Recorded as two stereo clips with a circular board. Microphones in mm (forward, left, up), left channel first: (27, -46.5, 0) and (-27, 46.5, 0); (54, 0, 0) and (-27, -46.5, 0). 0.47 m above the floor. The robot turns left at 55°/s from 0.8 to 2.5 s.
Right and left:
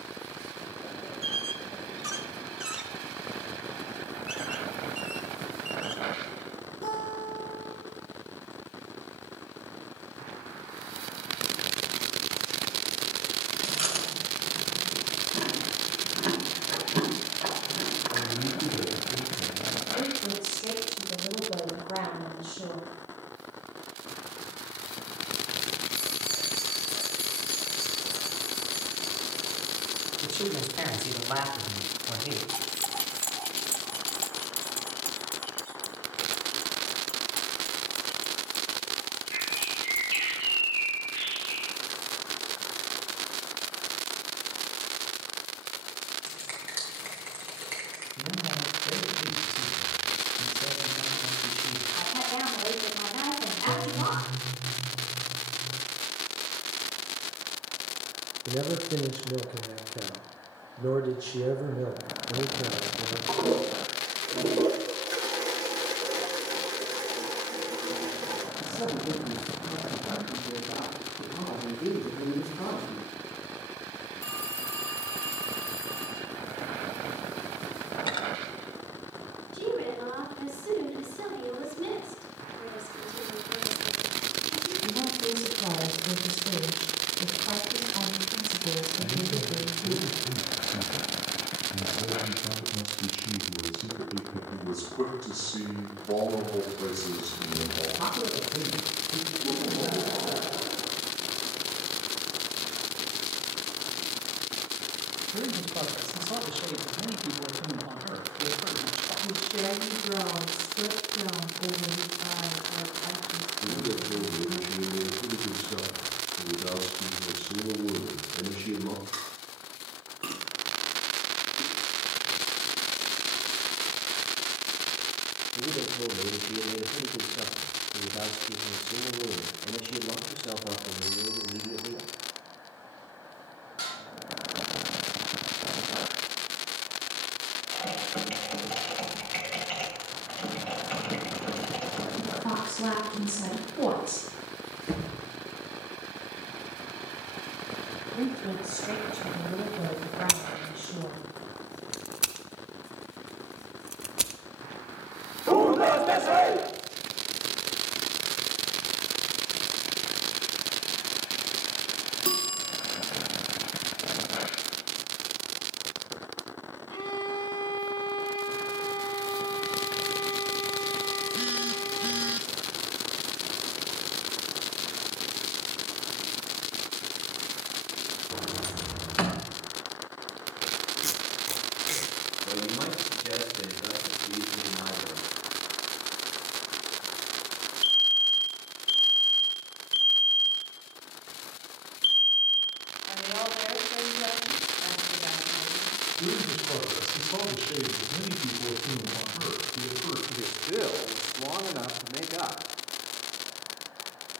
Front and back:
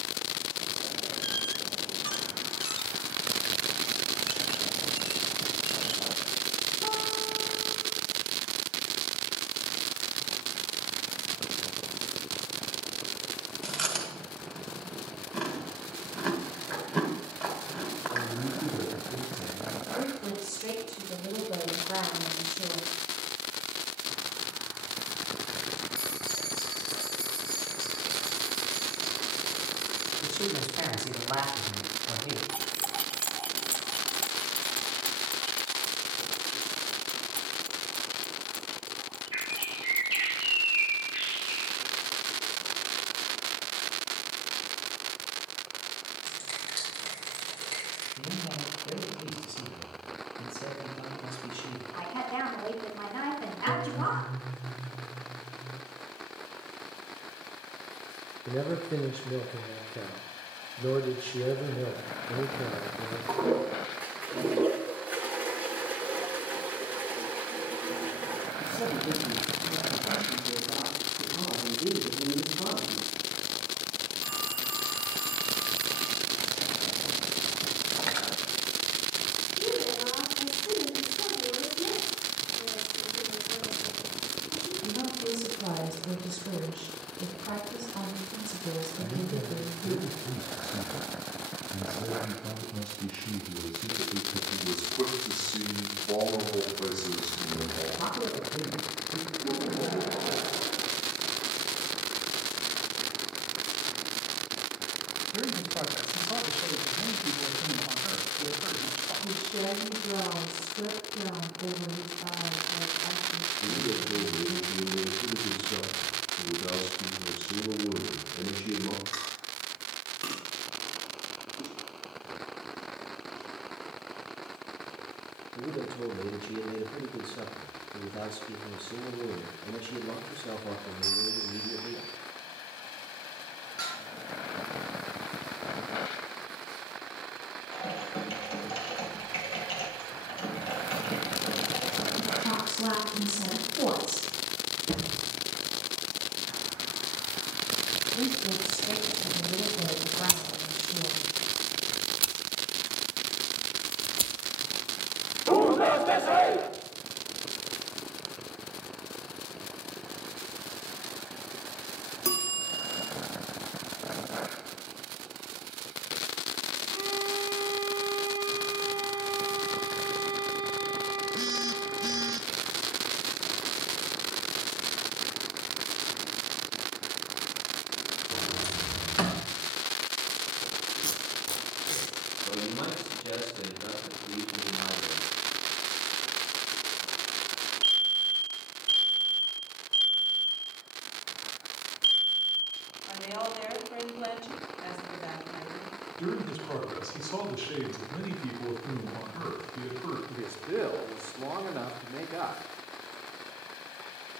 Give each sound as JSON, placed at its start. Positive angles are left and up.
{"t": 1.2, "sound": "a squeak", "azimuth_deg": 110, "distance_m": 0.7}
{"t": 6.8, "sound": "a guitar", "azimuth_deg": -40, "distance_m": 4.0}
{"t": 13.6, "sound": "chewing", "azimuth_deg": 115, "distance_m": 1.8}
{"t": 18.1, "sound": "a man speaking", "azimuth_deg": -25, "distance_m": 2.5}
{"t": 19.9, "sound": "a woman speaking", "azimuth_deg": -15, "distance_m": 6.5}
{"t": 26.0, "sound": "keys jangling", "azimuth_deg": 70, "distance_m": 7.0}
{"t": 30.2, "sound": "a man speaking", "azimuth_deg": 180, "distance_m": 1.9}
{"t": 32.5, "sound": "cutlery clinking", "azimuth_deg": -20, "distance_m": 0.5}
{"t": 39.3, "sound": "a bird", "azimuth_deg": 0, "distance_m": 6.0}
{"t": 46.3, "sound": "a finger snap", "azimuth_deg": 50, "distance_m": 3.0}
{"t": 48.2, "sound": "a man speaking", "azimuth_deg": 15, "distance_m": 3.5}
{"t": 51.9, "sound": "a woman speaking", "azimuth_deg": -15, "distance_m": 3.5}
{"t": 53.7, "sound": "a guitar", "azimuth_deg": 110, "distance_m": 0.8}
{"t": 58.5, "sound": "a man speaking", "azimuth_deg": 95, "distance_m": 1.0}
{"t": 63.3, "sound": "a toilet flushing", "azimuth_deg": 150, "distance_m": 1.0}
{"t": 68.6, "sound": "a man speaking", "azimuth_deg": 0, "distance_m": 3.5}
{"t": 74.2, "sound": "a phone ringing", "azimuth_deg": 0, "distance_m": 1.7}
{"t": 78.0, "sound": "cutlery clinking", "azimuth_deg": -30, "distance_m": 0.8}
{"t": 79.5, "sound": "a woman speaking", "azimuth_deg": 75, "distance_m": 4.0}
{"t": 84.8, "sound": "a woman speaking", "azimuth_deg": 45, "distance_m": 3.0}
{"t": 89.0, "sound": "a man speaking", "azimuth_deg": -45, "distance_m": 3.5}
{"t": 94.5, "sound": "a man speaking", "azimuth_deg": -5, "distance_m": 6.5}
{"t": 98.0, "sound": "a man speaking", "azimuth_deg": 65, "distance_m": 6.0}
{"t": 99.3, "sound": "laughter", "azimuth_deg": 35, "distance_m": 3.0}
{"t": 105.3, "sound": "a man speaking", "azimuth_deg": 140, "distance_m": 1.8}
{"t": 109.2, "sound": "a woman speaking", "azimuth_deg": 45, "distance_m": 4.0}
{"t": 113.6, "sound": "a man speaking", "azimuth_deg": 5, "distance_m": 4.5}
{"t": 119.1, "sound": "chewing", "azimuth_deg": 85, "distance_m": 2.5}
{"t": 125.5, "sound": "a man speaking", "azimuth_deg": 15, "distance_m": 2.5}
{"t": 131.0, "sound": "a bell", "azimuth_deg": 115, "distance_m": 1.5}
{"t": 133.8, "sound": "dishes clattering", "azimuth_deg": -20, "distance_m": 3.5}
{"t": 137.7, "sound": "typing on a keyboard", "azimuth_deg": 15, "distance_m": 2.0}
{"t": 142.2, "sound": "a woman speaking", "azimuth_deg": 15, "distance_m": 3.0}
{"t": 144.9, "sound": "a thud", "azimuth_deg": 50, "distance_m": 3.5}
{"t": 148.1, "sound": "a woman speaking", "azimuth_deg": 45, "distance_m": 3.0}
{"t": 150.3, "sound": "scissors", "azimuth_deg": -155, "distance_m": 0.5}
{"t": 155.5, "sound": "a shout", "azimuth_deg": 80, "distance_m": 0.8}
{"t": 162.2, "sound": "a bell", "azimuth_deg": -30, "distance_m": 0.8}
{"t": 166.9, "sound": "a violin", "azimuth_deg": -105, "distance_m": 0.7}
{"t": 171.3, "sound": "a phone buzzing", "azimuth_deg": -170, "distance_m": 0.6}
{"t": 178.3, "sound": "a sliding door", "azimuth_deg": 15, "distance_m": 1.7}
{"t": 181.0, "sound": "tape being pulled", "azimuth_deg": 30, "distance_m": 0.6}
{"t": 182.4, "sound": "a man speaking", "azimuth_deg": 70, "distance_m": 6.5}
{"t": 187.8, "sound": "a fire alarm", "azimuth_deg": -25, "distance_m": 3.0}
{"t": 193.1, "sound": "a woman speaking", "azimuth_deg": 95, "distance_m": 2.0}
{"t": 196.2, "sound": "a man speaking", "azimuth_deg": -20, "distance_m": 3.0}
{"t": 200.3, "sound": "a man speaking", "azimuth_deg": 170, "distance_m": 1.2}